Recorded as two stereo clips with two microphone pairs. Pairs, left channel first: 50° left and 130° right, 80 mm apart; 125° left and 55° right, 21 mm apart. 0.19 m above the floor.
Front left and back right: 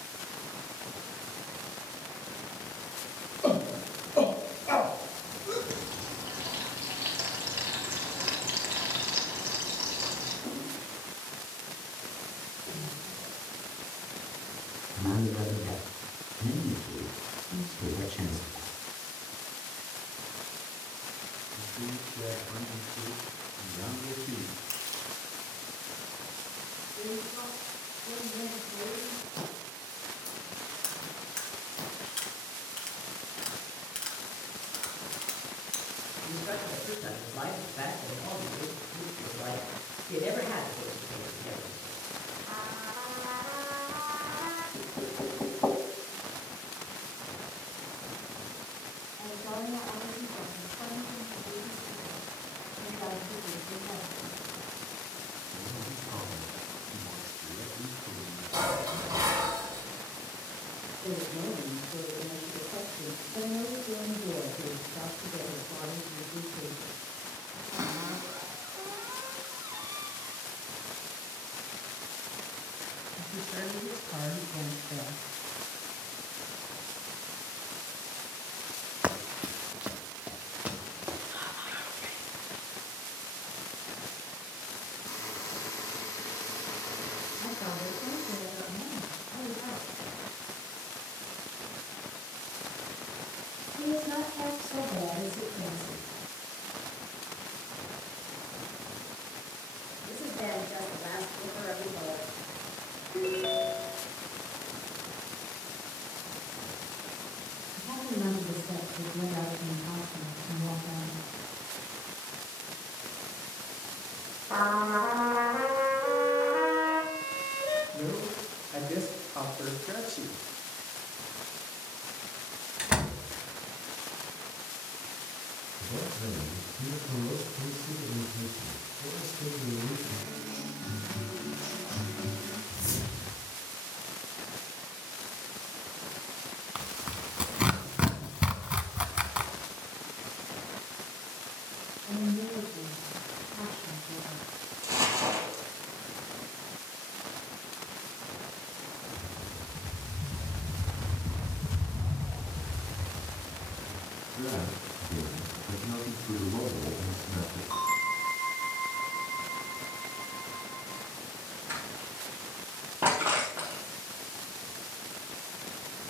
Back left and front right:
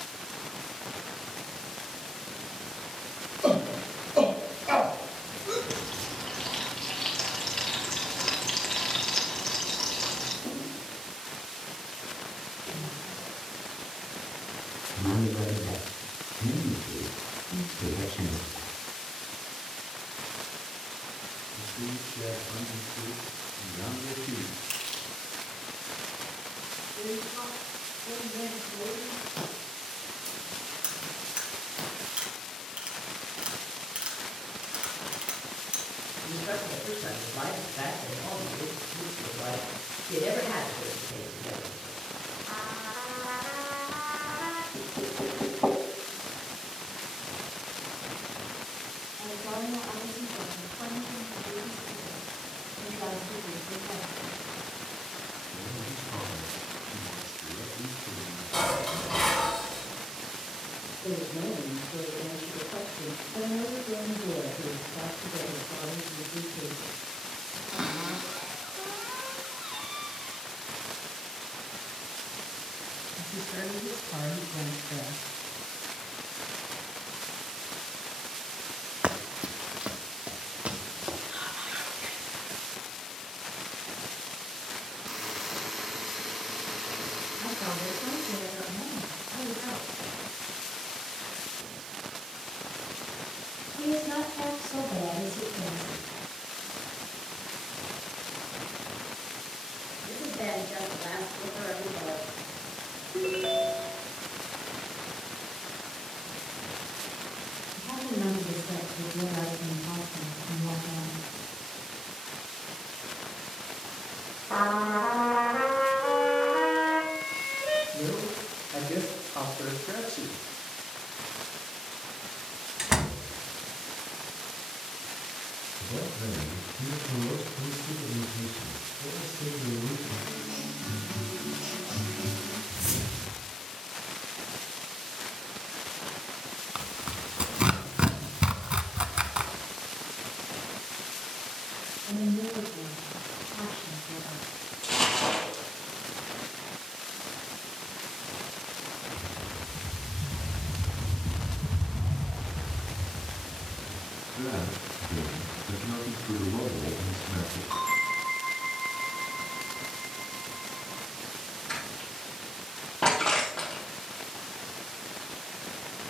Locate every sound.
3.4 s a shout: 20° right, 4 m; by 5.6 s 15° left, 3.5 m
5.7 s frying: straight behind, 2.5 m
10.4 s a splash: 30° left, 4 m
14.9 s a man speaking: 145° left, 2.0 m
21.6 s a man speaking: 165° left, 2.0 m
24.7 s crushing: 175° right, 7 m
26.9 s a woman speaking: 45° left, 5 m
29.4 s scissors: 50° left, 4.5 m
30.8 s cutlery clinking: 30° right, 2 m
36.2 s a man speaking: 115° left, 5 m
42.5 s a trumpet: 105° right, 1.6 m
44.7 s knocking: 45° left, 1.3 m
49.2 s a woman speaking: 15° left, 2 m
55.5 s a man speaking: 125° right, 1.8 m
58.5 s dishes clattering: 165° right, 4.5 m
61.0 s a woman speaking: 125° left, 4.5 m
67.7 s a cupboard door: 110° right, 1.3 m
73.2 s a woman speaking: 175° left, 1.0 m
79.0 s running footsteps: 60° right, 0.6 m
81.3 s whispering: 70° right, 3 m
85.1 s a buzzer: 25° left, 1.9 m
87.4 s a woman speaking: 55° left, 2.5 m
93.8 s a woman speaking: 170° left, 6.5 m
100.1 s a woman speaking: 100° left, 3.5 m
103.1 s a ringtone: 15° right, 1.0 m
107.8 s a woman speaking: 115° left, 5 m
114.5 s a trumpet: 150° left, 5.5 m
116.0 s a violin: 30° left, 6.5 m
117.9 s a man speaking: 145° left, 3 m
122.8 s a door slam: 80° right, 0.7 m
125.8 s a man speaking: 140° right, 3 m
130.0 s a guitar: straight ahead, 4.5 m
132.7 s a whoosh: 20° left, 4.5 m
136.8 s tearing paper: 60° right, 0.8 m
142.1 s a woman speaking: 140° left, 5.5 m
144.8 s crumpling: 170° right, 1.8 m
149.2 s a rattle: 85° left, 1.5 m
154.3 s a man speaking: 40° left, 1.8 m
157.7 s a bell: 15° left, 5 m
161.7 s crushing: 170° left, 5 m